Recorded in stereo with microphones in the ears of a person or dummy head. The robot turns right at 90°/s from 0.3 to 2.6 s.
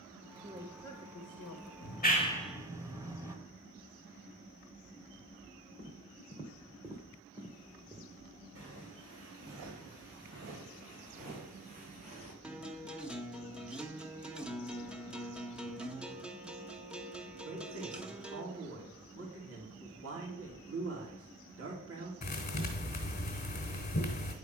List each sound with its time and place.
0.4 s a woman speaking: 15° right, 1.1 m; by 1.7 s 100° left, 1.1 m
1.8 s a clap: 120° left, 1.4 m; by 3.4 s 165° right, 1.4 m
5.8 s footsteps: 35° right (ahead or behind), 1.8 m; by 8.4 s 15° left (ahead or behind), 1.1 m
8.6 s footsteps: 65° right (ahead or behind), 3 m; by 12.3 s 40° right (ahead or behind), 2 m
12.4 s a guitar: 5° right (ahead or behind), 0.8 m
17.4 s a man speaking: 70° right (ahead or behind), 2.5 m
22.2 s a thud: 35° left (ahead or behind), 1.2 m